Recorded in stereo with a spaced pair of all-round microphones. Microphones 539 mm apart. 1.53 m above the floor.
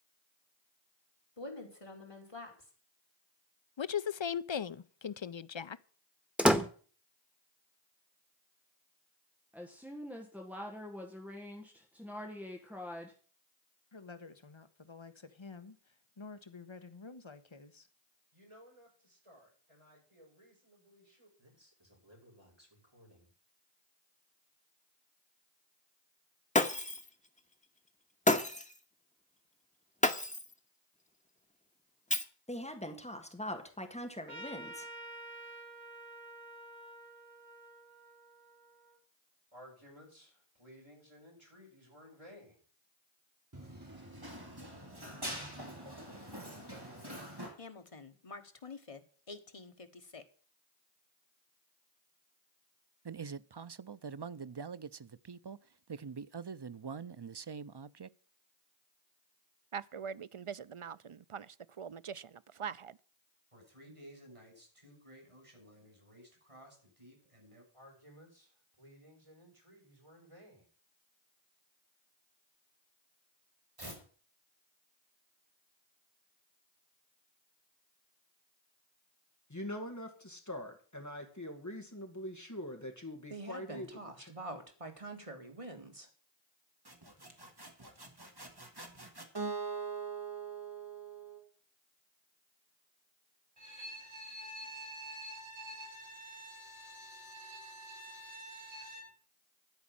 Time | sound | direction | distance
1.4 | a woman speaking | 75° left (ahead or behind) | 3.5 m
3.8 | a woman speaking | 55° left (ahead or behind) | 0.6 m
6.4 | a door slam | centre (ahead or behind) | 0.9 m
9.5 | a woman speaking | 5° right (ahead or behind) | 1.6 m
13.9 | a woman speaking | 55° left (ahead or behind) | 1.0 m
18.3 | a woman speaking | 85° right | 8 m
21.4 | a man speaking | 50° right (ahead or behind) | 5.5 m
26.6 | breaking glass | 15° left (ahead or behind) | 0.9 m
32.5 | a woman speaking | 10° left (ahead or behind) | 1.8 m
34.3 | a trumpet | 85° right | 3 m
39.5 | a man speaking | 80° right | 8.5 m
43.5 | running footsteps | 35° right (ahead or behind) | 1.7 m
47.6 | a woman speaking | 80° left | 1.4 m
53.0 | a man speaking | 50° right (ahead or behind) | 0.5 m
59.7 | a woman speaking | 70° right (ahead or behind) | 0.6 m
63.5 | a man speaking | 85° right | 6.5 m
67.7 | a man speaking | 75° right (ahead or behind) | 9 m
73.8 | tearing paper | 75° right (ahead or behind) | 4.5 m
79.5 | a woman speaking | 30° left (ahead or behind) | 2 m
83.3 | a woman speaking | 85° right | 2.0 m
86.8 | sawing | 45° right (ahead or behind) | 1.8 m
89.3 | a guitar | 50° right (ahead or behind) | 5 m
93.6 | a violin | 80° right | 5.5 m